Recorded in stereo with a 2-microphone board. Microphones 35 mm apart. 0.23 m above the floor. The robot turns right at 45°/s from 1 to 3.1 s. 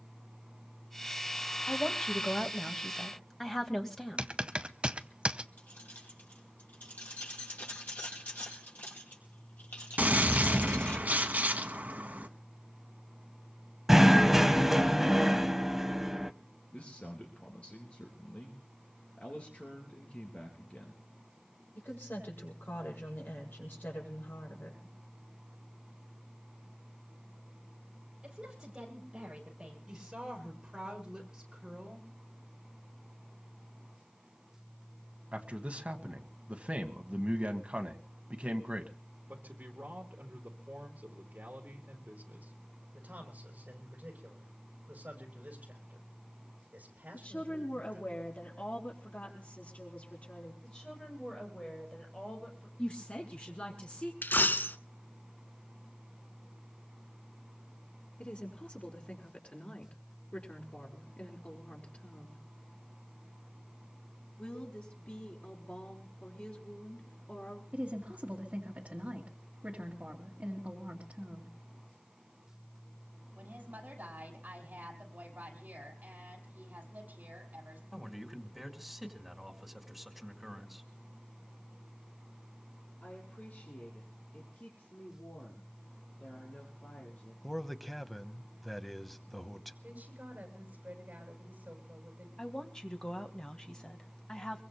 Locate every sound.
1.7 s a woman speaking: 20° left (ahead or behind), 1.6 m; by 4.2 s 15° left (ahead or behind), 1.6 m
4.2 s typing on a keyboard: 30° right (ahead or behind), 0.7 m
5.6 s keys jangling: 60° left (ahead or behind), 5 m
10.0 s a gunshot: 50° right (ahead or behind), 1.4 m
13.9 s knocking: 5° right (ahead or behind), 0.7 m
16.7 s a man speaking: 40° left (ahead or behind), 3.5 m
21.8 s a woman speaking: 80° left, 7.5 m
28.2 s a woman speaking: 20° right (ahead or behind), 7.5 m
29.9 s a woman speaking: 15° right (ahead or behind), 6 m
35.3 s a man speaking: 35° right (ahead or behind), 1.6 m
39.3 s a man speaking: 50° right (ahead or behind), 4 m
42.9 s a man speaking: 50° right (ahead or behind), 7 m
47.1 s a woman speaking: 45° left (ahead or behind), 4.5 m
50.6 s a woman speaking: 20° left (ahead or behind), 7.5 m
52.8 s a woman speaking: 35° left (ahead or behind), 2 m
54.2 s a dropped coin: 75° left (ahead or behind), 0.5 m
58.2 s a woman speaking: 40° left (ahead or behind), 4.5 m
64.4 s a woman speaking: 45° left (ahead or behind), 3.5 m
67.7 s a woman speaking: 40° right (ahead or behind), 2.0 m
73.3 s a woman speaking: 55° right (ahead or behind), 5.5 m
77.9 s a man speaking: centre (ahead or behind), 2 m
83.0 s a woman speaking: 50° left (ahead or behind), 6 m
87.4 s a man speaking: 5° left (ahead or behind), 1.1 m
89.8 s a woman speaking: 45° right (ahead or behind), 8.5 m
92.4 s a woman speaking: 25° left (ahead or behind), 1.6 m